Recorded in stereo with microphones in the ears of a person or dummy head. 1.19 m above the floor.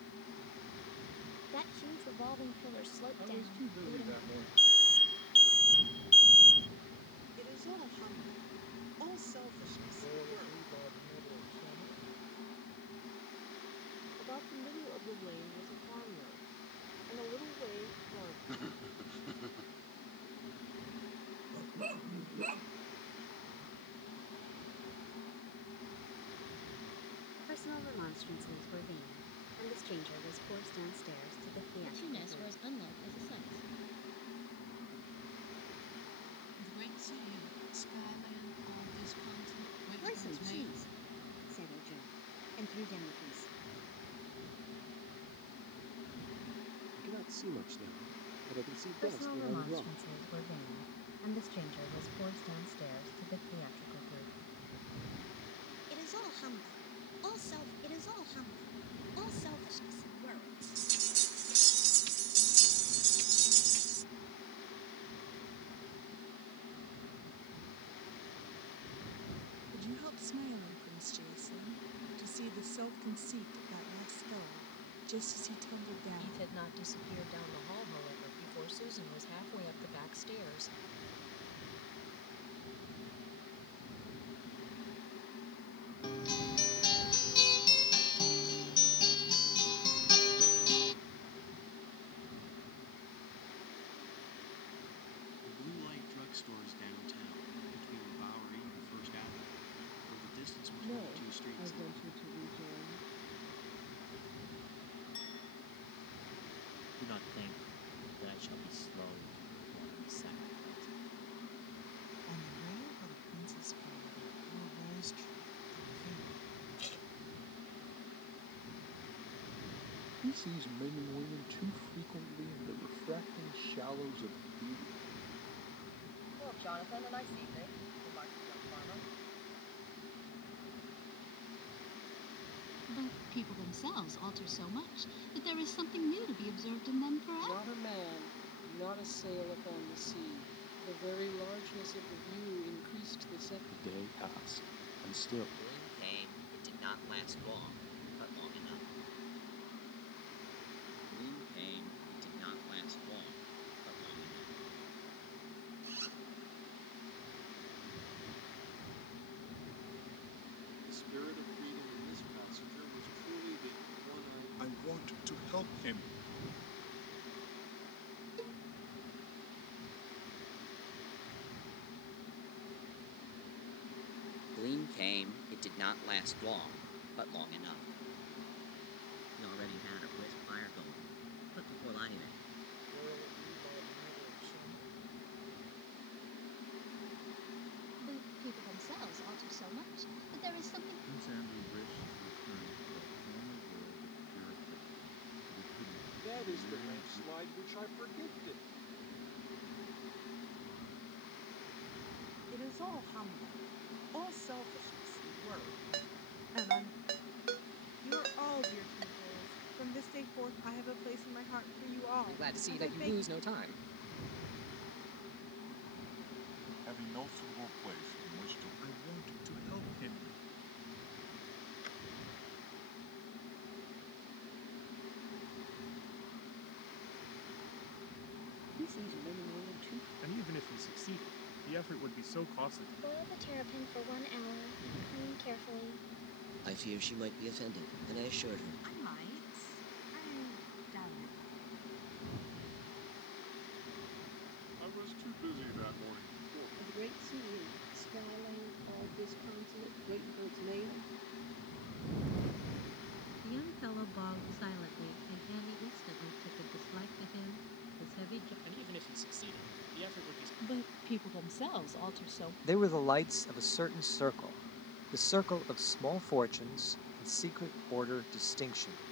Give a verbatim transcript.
That huge revolving pillar sloped down. Too busy that way. It is all humbug, all selfishness at work. About the middle of the lane was a farmyard, and a little way farther. Personal remonstrances were vain, and the stranger was forced downstairs to the theatrical. The two nests were as unlike as the suns. The great city of Skyland on this continent waits for its cheese, said Adrian, and threw down the piece. I cannot see much now, but I can see dust behind the rock. Personal remonstrances were vain, and the stranger was forced downstairs to the theatrical group. It is all humbug. All self, it is all humbug, all selfishness and words. Could you help smiling, Prince Jason, to see the self-conceit of that last fellow, just as he tumbled down? Keith had not disappeared down the hall, however, before Susan was halfway up the back stairs. Stores downtown between the Bowery and First Avenue, where the distance was no, two streets. I ventured to rejoin. Do not think that I shall be slow to perform the sacrifice. On the rail by the Princess Party, or Rose Tree, he sees men and women too frequently in the refracting shallows of beauty. Jonathan, and I see things, remarked the young farmer. But people themselves alter so much that there is something new to be observed in them forever. Not a man, not a sail upon the sea. The very largeness of the view increased the second. The day passed, and still. Spring came. It did not last long, but long enough. Spring came. It did not last long. The spirit of freedom in this passenger was truly the one I... I want to help him. Gleam came. It did not last long, but long enough. He already had a brisk fire going, but before lighting it. The people themselves alter so much that there is something. Prince Andrew wished to return to that former world of purity. That is the landslide which I predicted. It is all humbug, all selfishness and worry. And I'm. You are all dear pupils. From this day forth, I have a place in my heart for you all. I'm glad to see that you lose no time. Having no suitable place in which to. I want to help him. He sees men and women too. And even if he succeeded, the effort would be so costly. Boil the terrapin for one hour, clean carefully. I fear she might be offended, and I assured her. I might. I doubt it. I was too busy that morning. A great sea, Skyland, all this continent, waiting for its name. The young fellow bobbed silently, and Annie instantly took a dislike to him. His heavy jacket. And even if he succeeded, the effort would be. But people themselves alter so. They were the lights of a certain circle, the circle of small fortunes and secret order distinction.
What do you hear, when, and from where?
1.5 s a woman speaking: 50° left (ahead or behind)
3.2 s a man speaking: 65° right (ahead or behind)
4.6 s an alarm: 5° left (ahead or behind)
7.4 s a woman speaking: 50° right (ahead or behind)
10.0 s a man speaking: 55° left (ahead or behind)
14.2 s a woman speaking: 20° left (ahead or behind)
18.5 s laughter: 5° left (ahead or behind)
21.5 s a dog barking: 45° right (ahead or behind)
27.5 s a woman speaking: 75° left (ahead or behind)
31.9 s a woman speaking: 35° left (ahead or behind)
36.6 s a woman speaking: 75° left (ahead or behind)
40.0 s a woman speaking: 40° left (ahead or behind)
47.0 s a man speaking: 50° right (ahead or behind)
49.0 s a woman speaking: 70° left (ahead or behind)
55.9 s a woman speaking: 55° left (ahead or behind)
57.8 s a woman speaking: 45° left (ahead or behind)
60.6 s a bell: 65° right (ahead or behind)
69.7 s a woman speaking: 75° right (ahead or behind)
76.2 s a woman speaking: 70° left (ahead or behind)
86.0 s a guitar: 25° left (ahead or behind)
95.4 s a man speaking: 50° left (ahead or behind)
100.8 s a woman speaking: 25° right (ahead or behind)
105.2 s a clink: 30° left (ahead or behind)
107.0 s a man speaking: 75° left (ahead or behind)
112.3 s a woman speaking: 55° left (ahead or behind)
116.8 s tape being pulled: 45° left (ahead or behind)
120.2 s a man speaking: 25° right (ahead or behind)
126.4 s a woman speaking: 15° left (ahead or behind)
132.9 s a woman speaking: 25° left (ahead or behind)
137.4 s a woman speaking: 30° left (ahead or behind)
143.7 s a man speaking: 25° left (ahead or behind)
145.6 s a man speaking: 80° left
151.1 s a man speaking: 60° left (ahead or behind)
155.8 s a zipper: 15° right (ahead or behind)
160.9 s a man speaking: 80° right
164.6 s a man speaking: 75° left (ahead or behind)
168.4 s a cowbell: 20° right (ahead or behind)
174.6 s a man speaking: 45° left (ahead or behind)
179.4 s a man speaking: 90° left
182.9 s a man speaking: 75° right (ahead or behind)
188.0 s a woman speaking: 25° right (ahead or behind)
191.1 s a man speaking: 80° left
196.2 s a man speaking: 20° left (ahead or behind)
202.5 s a woman speaking: 10° right (ahead or behind)
205.9 s a ringtone: 55° right (ahead or behind)
208.0 s a woman speaking: 55° left (ahead or behind)
212.3 s a man speaking: 55° right (ahead or behind)
216.9 s a man speaking: 10° right (ahead or behind)
218.8 s a man speaking: 60° left (ahead or behind)
221.8 s a clap: 45° left (ahead or behind)
228.8 s a man speaking: 10° right (ahead or behind)
230.2 s a man speaking: 75° left (ahead or behind)
233.0 s a woman speaking: 50° left (ahead or behind)
236.6 s a man speaking: 50° right (ahead or behind)
238.8 s a woman speaking: 65° left (ahead or behind)
244.8 s a man speaking: 85° right
246.8 s a woman speaking: 50° right (ahead or behind)
253.4 s a woman speaking: 70° left (ahead or behind)
258.6 s a man speaking: 30° right (ahead or behind)
260.6 s a woman speaking: 35° left (ahead or behind)
262.6 s a man speaking: 20° left (ahead or behind)